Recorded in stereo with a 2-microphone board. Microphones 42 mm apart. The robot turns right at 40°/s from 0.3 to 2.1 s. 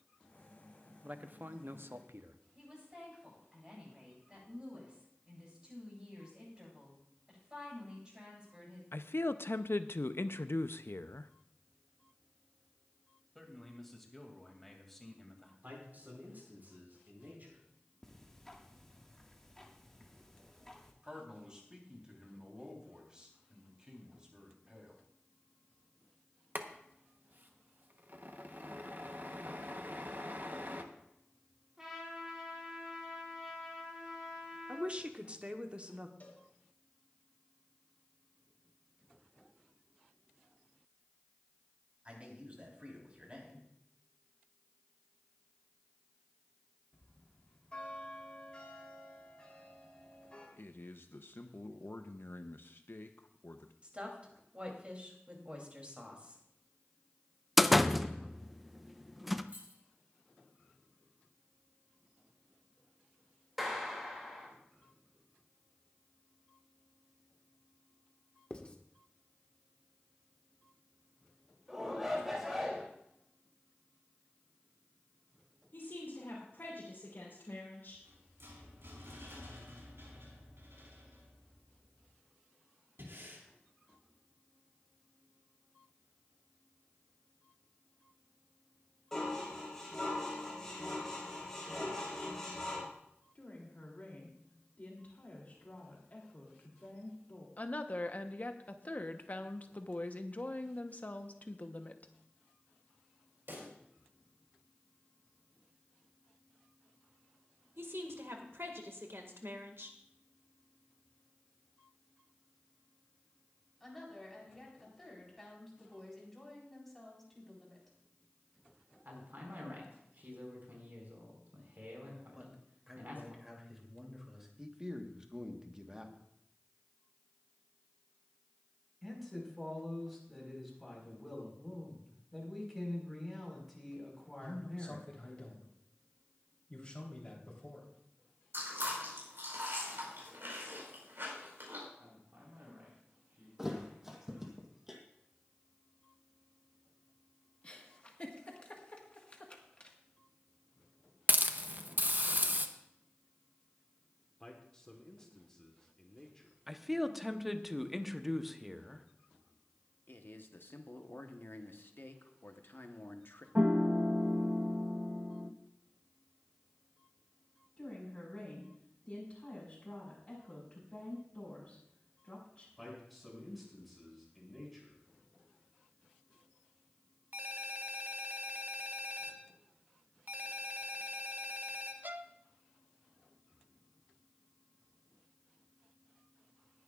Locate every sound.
1.0 s a man speaking: 140° right, 0.8 m; by 2.4 s 100° right, 0.8 m
2.5 s a woman speaking: 25° right (ahead or behind), 8.5 m
8.9 s a man speaking: 70° left (ahead or behind), 0.6 m
13.3 s a man speaking: 5° left (ahead or behind), 2.5 m
15.6 s a man speaking: 50° right (ahead or behind), 5 m
18.0 s ticking: 10° left (ahead or behind), 1.6 m
21.0 s a man speaking: 20° right (ahead or behind), 3.5 m
26.6 s boiling: 50° right (ahead or behind), 1.0 m
31.8 s a trumpet: 10° right (ahead or behind), 4.5 m
34.7 s a woman speaking: 30° right (ahead or behind), 1.0 m
36.2 s a cowbell: 45° left (ahead or behind), 1.8 m
42.0 s a man speaking: 30° right (ahead or behind), 4 m
46.9 s a bell: 25° left (ahead or behind), 3.5 m
50.6 s a man speaking: 60° left (ahead or behind), 0.7 m
53.8 s a woman speaking: 30° right (ahead or behind), 3 m
57.6 s a door slam: 5° right (ahead or behind), 0.5 m
59.5 s keys jangling: 40° right (ahead or behind), 6 m
63.6 s a clap: 5° right (ahead or behind), 2.5 m
68.5 s writing: 25° left (ahead or behind), 1.1 m
71.7 s a shout: 10° right (ahead or behind), 3 m
75.7 s a woman speaking: 50° left (ahead or behind), 4 m
77.9 s a rattle: 85° right, 4.5 m
83.0 s breathing: 80° right, 2.5 m
89.1 s dishes clattering: 10° left (ahead or behind), 5 m
93.3 s a woman speaking: 40° left (ahead or behind), 3 m
97.6 s a woman speaking: 40° left (ahead or behind), 1.0 m
103.5 s a pop: 65° right (ahead or behind), 4.5 m
107.8 s a woman speaking: 80° right, 1.9 m
113.8 s a woman speaking: 5° left (ahead or behind), 4.5 m
119.0 s a man speaking: 55° right (ahead or behind), 4 m
122.3 s a man speaking: 10° right (ahead or behind), 3 m
124.6 s a man speaking: 15° right (ahead or behind), 1.3 m
129.0 s a man speaking: centre (ahead or behind), 4.5 m
134.4 s a man speaking: 25° left (ahead or behind), 3.5 m
138.5 s chewing: 70° right (ahead or behind), 4.5 m
142.0 s a man speaking: 60° right (ahead or behind), 4 m
143.6 s a thud: 10° right (ahead or behind), 2 m
147.6 s a giggle: 30° left (ahead or behind), 1.5 m
151.3 s a hiss: 50° right (ahead or behind), 0.7 m
154.4 s a man speaking: 15° left (ahead or behind), 1.3 m
156.7 s a man speaking: 5° right (ahead or behind), 0.9 m
160.1 s a man speaking: 60° left (ahead or behind), 1.1 m
163.6 s a piano: 60° right (ahead or behind), 1.1 m
167.8 s a woman speaking: 25° left (ahead or behind), 5 m
172.8 s a man speaking: centre (ahead or behind), 6 m
177.3 s a ringtone: 50° right (ahead or behind), 1.5 m
182.0 s a violin: 55° right (ahead or behind), 0.6 m